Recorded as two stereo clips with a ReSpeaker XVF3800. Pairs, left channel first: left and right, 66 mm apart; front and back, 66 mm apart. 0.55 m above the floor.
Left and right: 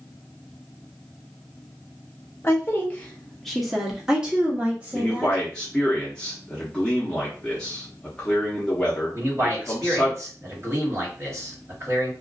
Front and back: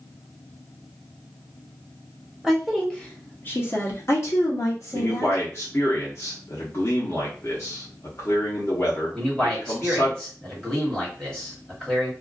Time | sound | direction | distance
2.4 | a woman speaking | 95° left | 0.8 m
4.9 | a man speaking | 10° left | 0.9 m
9.1 | a man speaking | 75° right | 1.6 m